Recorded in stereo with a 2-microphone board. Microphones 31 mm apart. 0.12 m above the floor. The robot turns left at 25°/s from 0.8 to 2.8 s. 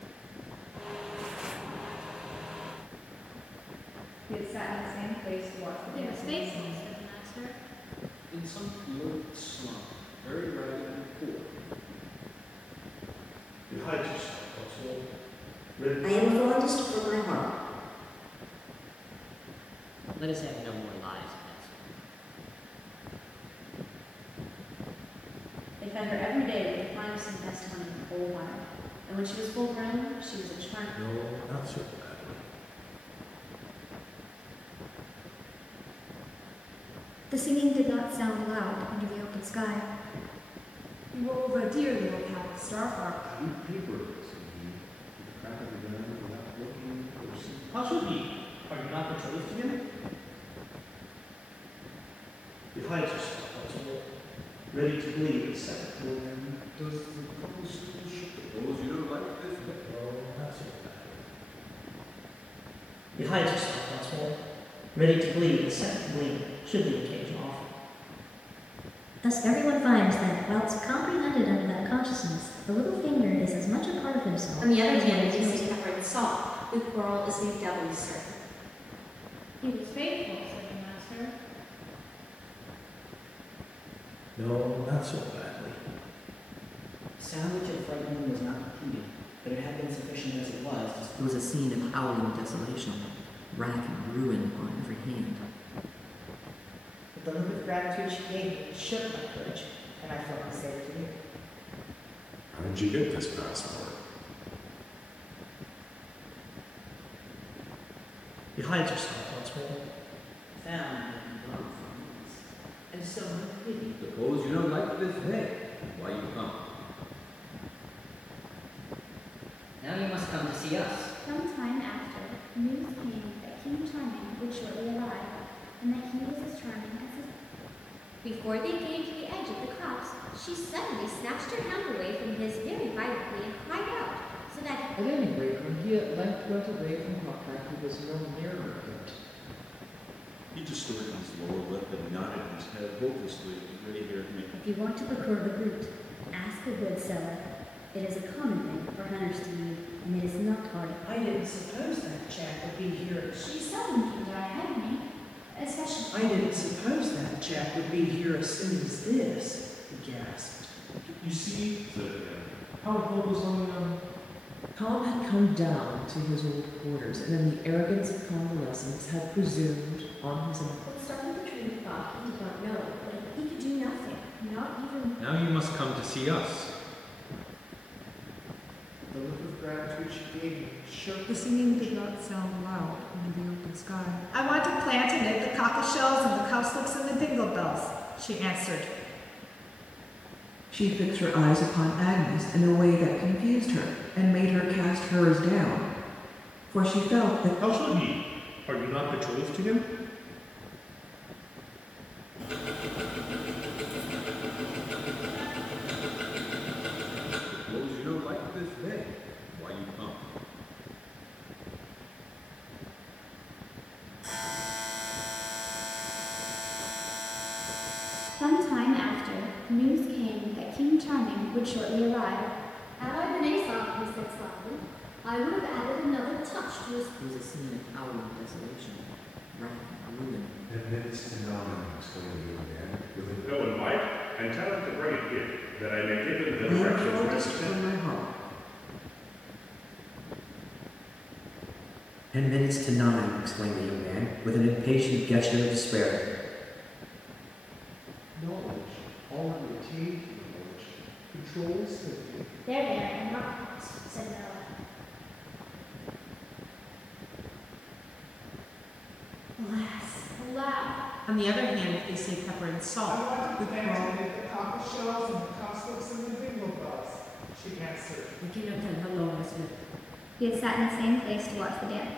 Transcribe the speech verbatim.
It's sat in the same place to watch the yeah, space needs the master. In some low slump, very rapid and cool. You hide yourself, Oswald. I am the fondest for my heart. Let us have no more lies, Master. They fed her every day with the finest and best honey in the whole wild. And when she was full grown, she was a charm. No, not so badly. The singing did not sound loud under the open sky. You were over a dear little path of starfire. You paper, said he, with the crack of the gun without looking or seeing. How should he? Are you not betrothed to him? You hide yourself, Oswald, ready to bleed a second woman. Does the couple still suppose you don't like this? Oh, that's it. You hide yourself, Oswald, ready to bleed a second woman, should the occasion offer. Thus everyone finds that, whilst comprehended under that consciousness, the little finger is as much a part of himself. On the other hand, you see Pepper saw, the quarrel is made doubly certain. He was faithful, said the master. No, not so badly. The sound which had frightened him was not repeated, but it had been sufficient as it was. It was a scene of howling desolation, wrath and ruin on every hand. But the look of gratitude she gave me shook my courage, and I felt safe to do. How did you get this passport? You hide yourself, Oswald. Found and not from us. And so no pity. Suppose you don't like this head. Why you come? Now you must come to see us. Some time after, news came that King Charming would shortly arrive, and that he was as charming as his. Before they came to the edge of the copse, she suddenly snatched her hand away from his very violently and cried out, so that. At any rate, when he at length went away from Hawkeye, he was no nearer it. He distorted his lower lip and nodded his head hopelessly at the gray-haired man. If you want to procure the root, ask a good seller. It is a common thing for hunters to use, and it is not hard. I didn't suppose that chap would be here. She seldom can die ahead of me, especially. I didn't suppose that chap would be here as soon as this, he gasped. You see, said Anne, how it was on the um... Tom had come down to his old quarters, and in the arrogance of convalescence had presumed on his own. When starting the train of thought, he did not know, but he could do nothing, not even. Now you must come to see us. The look of gratitude she gave me shook. The singing did not sound loud under the open sky. I want to plant and knit the cockleshells and the cowslips and the dingle bells, she answered. She fixed her eyes upon Agnes in a way that confused her and made her cast hers down, for she felt that. How should he? Are you not betrothed to him? Suppose you don't like this day. Why you come? Some time after, news came that King Charming would shortly arrive. Had I been Aesop, he said softly, I would have added another touch to his. It was a scene of howling desolation, wrath and ruin. Amidst the nominal, exclaimed the young man, with a go and bite, and tell him to bring it here, that I may give him the directions from my heart. Ten minutes to nine, exclaimed the young man, with an impatient gesture of despair. Knowledge, already attained to knowledge, controls safety. There, there, and not, said Noah. Alas, alas. On the other hand, they say pepper and salt. I want to plant the cockleshells and the cowslips and the dingle bells, she answered. We cannot tell how long, Miss Smith. He had sat in the same place to watch the dance.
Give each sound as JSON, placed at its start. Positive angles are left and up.
{"t": 4.3, "sound": "a woman speaking", "side_deg": 10, "distance_m": 2.0}
{"t": 6.0, "sound": "a woman speaking", "side_deg": 20, "distance_m": 1.1}
{"t": 8.3, "sound": "a man speaking", "side_deg": 50, "distance_m": 2.5}
{"t": 13.7, "sound": "a man speaking", "side_deg": 60, "distance_m": 2.5}
{"t": 16.0, "sound": "a woman speaking", "side_deg": 20, "distance_m": 2.5}
{"t": 20.2, "sound": "a man speaking", "side_deg": 20, "distance_m": 1.1}
{"t": 25.8, "sound": "a woman speaking", "side_deg": -45, "distance_m": 2.5}
{"t": 30.9, "sound": "a man speaking", "side_deg": 15, "distance_m": 1.1}
{"t": 37.3, "sound": "a woman speaking", "side_deg": 15, "distance_m": 1.3}
{"t": 41.1, "sound": "a woman speaking", "side_deg": -30, "distance_m": 1.2}
{"t": 43.2, "sound": "a man speaking", "side_deg": -25, "distance_m": 2.5}
{"t": 47.7, "sound": "a man speaking", "side_deg": -55, "distance_m": 3.0}
{"t": 52.8, "sound": "a man speaking", "side_deg": 15, "distance_m": 2.0}
{"t": 56.2, "sound": "a man speaking", "side_deg": 5, "distance_m": 3.5}
{"t": 58.4, "sound": "a man speaking", "side_deg": -10, "distance_m": 1.6}
{"t": 59.8, "sound": "a man speaking", "side_deg": -5, "distance_m": 2.5}
{"t": 63.2, "sound": "a man speaking", "side_deg": -25, "distance_m": 1.9}
{"t": 69.2, "sound": "a woman speaking", "side_deg": 25, "distance_m": 1.3}
{"t": 74.6, "sound": "a woman speaking", "side_deg": -45, "distance_m": 2.5}
{"t": 79.6, "sound": "a woman speaking", "side_deg": 55, "distance_m": 2.5}
{"t": 84.4, "sound": "a man speaking", "side_deg": -10, "distance_m": 1.5}
{"t": 87.2, "sound": "a man speaking", "side_deg": 55, "distance_m": 2.0}
{"t": 91.2, "sound": "a man speaking", "side_deg": -10, "distance_m": 1.1}
{"t": 97.2, "sound": "a man speaking", "side_deg": -30, "distance_m": 2.5}
{"t": 102.5, "sound": "a man speaking", "side_deg": 5, "distance_m": 1.8}
{"t": 108.6, "sound": "a man speaking", "side_deg": 25, "distance_m": 1.2}
{"t": 110.5, "sound": "a woman speaking", "side_deg": 50, "distance_m": 3.0}
{"t": 114.0, "sound": "a man speaking", "side_deg": 35, "distance_m": 1.3}
{"t": 119.8, "sound": "a man speaking", "side_deg": -45, "distance_m": 2.5}
{"t": 121.3, "sound": "a woman speaking", "side_deg": 35, "distance_m": 1.8}
{"t": 128.2, "sound": "a woman speaking", "side_deg": 0, "distance_m": 1.8}
{"t": 135.0, "sound": "a woman speaking", "side_deg": -55, "distance_m": 2.0}
{"t": 140.6, "sound": "a man speaking", "side_deg": -10, "distance_m": 1.4}
{"t": 144.5, "sound": "a woman speaking", "side_deg": -25, "distance_m": 1.8}
{"t": 151.1, "sound": "a woman speaking", "side_deg": 35, "distance_m": 3.0}
{"t": 153.3, "sound": "a woman speaking", "side_deg": 10, "distance_m": 2.5}
{"t": 156.1, "sound": "a woman speaking", "side_deg": -40, "distance_m": 2.0}
{"t": 161.2, "sound": "a man speaking", "side_deg": -25, "distance_m": 2.5}
{"t": 164.8, "sound": "a woman speaking", "side_deg": 30, "distance_m": 1.5}
{"t": 170.9, "sound": "a woman speaking", "side_deg": 45, "distance_m": 3.0}
{"t": 173.4, "sound": "a woman speaking", "side_deg": 0, "distance_m": 2.5}
{"t": 175.2, "sound": "a man speaking", "side_deg": -20, "distance_m": 1.2}
{"t": 179.0, "sound": "a man speaking", "side_deg": -10, "distance_m": 2.5}
{"t": 181.3, "sound": "a woman speaking", "side_deg": -5, "distance_m": 1.1}
{"t": 184.3, "sound": "a woman speaking", "side_deg": 20, "distance_m": 1.1}
{"t": 190.7, "sound": "a woman speaking", "side_deg": 30, "distance_m": 1.2}
{"t": 197.6, "sound": "a man speaking", "side_deg": -35, "distance_m": 1.6}
{"t": 202.4, "sound": "ticking", "side_deg": -35, "distance_m": 1.0}
{"t": 207.5, "sound": "a man speaking", "side_deg": -30, "distance_m": 1.2}
{"t": 214.2, "sound": "a buzzer", "side_deg": -15, "distance_m": 1.4}
{"t": 218.4, "sound": "a woman speaking", "side_deg": -10, "distance_m": 1.6}
{"t": 223.0, "sound": "a woman speaking", "side_deg": 0, "distance_m": 3.5}
{"t": 227.2, "sound": "a man speaking", "side_deg": 25, "distance_m": 1.4}
{"t": 230.7, "sound": "a man speaking", "side_deg": 55, "distance_m": 3.0}
{"t": 233.5, "sound": "a man speaking", "side_deg": 10, "distance_m": 2.5}
{"t": 236.7, "sound": "a woman speaking", "side_deg": 20, "distance_m": 1.1}
{"t": 242.3, "sound": "a man speaking", "side_deg": 0, "distance_m": 1.7}
{"t": 248.3, "sound": "a man speaking", "side_deg": 20, "distance_m": 2.0}
{"t": 252.7, "sound": "a woman speaking", "side_deg": -25, "distance_m": 1.7}
{"t": 259.6, "sound": "a woman speaking", "side_deg": -30, "distance_m": 1.4}
{"t": 261.3, "sound": "a woman speaking", "side_deg": 20, "distance_m": 1.1}
{"t": 263.1, "sound": "a woman speaking", "side_deg": 10, "distance_m": 3.0}
{"t": 268.4, "sound": "a woman speaking", "side_deg": -5, "distance_m": 1.2}
{"t": 270.4, "sound": "a woman speaking", "side_deg": 5, "distance_m": 1.4}